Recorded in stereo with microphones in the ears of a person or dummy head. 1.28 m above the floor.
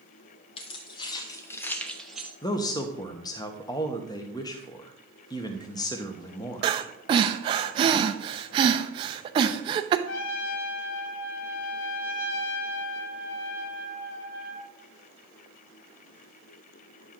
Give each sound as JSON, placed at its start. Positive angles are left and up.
{"t": 0.6, "sound": "keys jangling", "side_deg": 35, "distance_m": 1.6}
{"t": 2.4, "sound": "a man speaking", "side_deg": 15, "distance_m": 1.0}
{"t": 6.6, "sound": "breathing", "side_deg": -25, "distance_m": 0.6}
{"t": 10.1, "sound": "a trumpet", "side_deg": 75, "distance_m": 1.4}